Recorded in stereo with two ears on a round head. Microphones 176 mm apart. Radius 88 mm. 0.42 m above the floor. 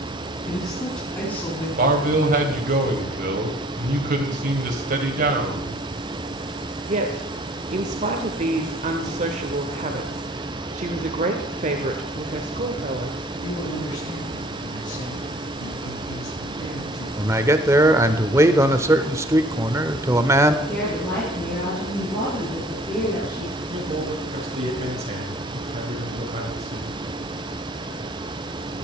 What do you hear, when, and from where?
0.5 s a man speaking: 35° left (ahead or behind), 3.5 m; by 1.7 s 25° left (ahead or behind), 4.5 m
1.8 s a man speaking: 45° right (ahead or behind), 2.5 m
6.9 s a woman speaking: 40° right (ahead or behind), 1.3 m
13.4 s a man speaking: 75° left (ahead or behind), 6.5 m
17.2 s a man speaking: 15° right (ahead or behind), 1.0 m
20.7 s a woman speaking: 10° left (ahead or behind), 6.5 m
23.7 s a man speaking: 35° right (ahead or behind), 5 m